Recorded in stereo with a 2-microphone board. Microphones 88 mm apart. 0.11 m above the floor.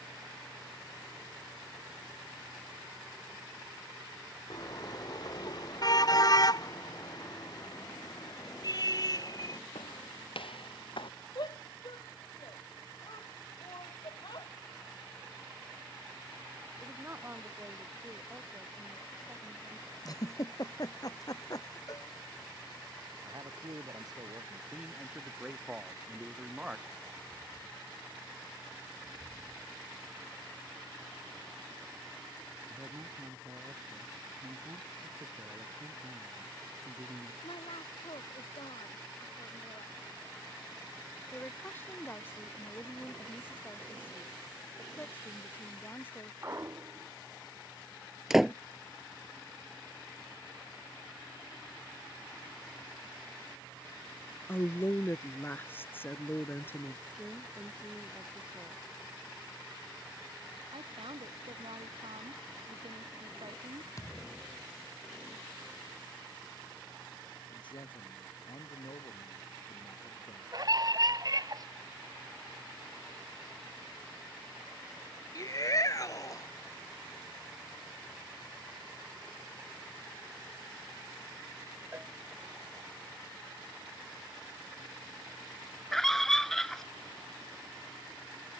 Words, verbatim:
But I'm still working. Queen entered the Great Hall, and it was remarked had not gone far upward, when out of the door a pink animal, and being my last hope is gone, said Nora. They were questioning Darcy in the living room of Missus Darcy's suite, the clerk being between downstairs. Alone at last, said Lord Antony, during emptying of the saw. I found it, said naughty Tom, beginning to be frightened. The gentleman and the nobleman could not have done it. Yeah!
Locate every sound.
4.5 s a car horn: 50° left (ahead or behind)
9.8 s footsteps: 80° left; by 11.1 s 70° left (ahead or behind)
11.3 s a shout: 60° left (ahead or behind)
16.8 s a woman speaking: 25° right (ahead or behind)
20.1 s a giggle: 45° left (ahead or behind)
21.9 s a cowbell: 45° left (ahead or behind)
23.2 s a man speaking: 50° right (ahead or behind)
24.7 s a man speaking: 10° right (ahead or behind)
27.2 s footsteps: 45° right (ahead or behind); by 29.8 s 75° right (ahead or behind)
32.7 s a man speaking: 35° right (ahead or behind)
37.4 s a woman speaking: 80° left
41.3 s a woman speaking: 25° left (ahead or behind)
46.4 s a clunk: 30° right (ahead or behind)
48.3 s a door slam: 5° right (ahead or behind)
54.5 s a woman speaking: 25° left (ahead or behind)
57.1 s a woman speaking: 10° right (ahead or behind)
60.7 s a woman speaking: 85° right
64.0 s a thud: 35° left (ahead or behind)
67.5 s a man speaking: 70° left (ahead or behind)
70.5 s a scream: 50° right (ahead or behind)
75.3 s a shout: 40° left (ahead or behind)
81.9 s a cowbell: 25° right (ahead or behind)
85.9 s a scream: 5° left (ahead or behind)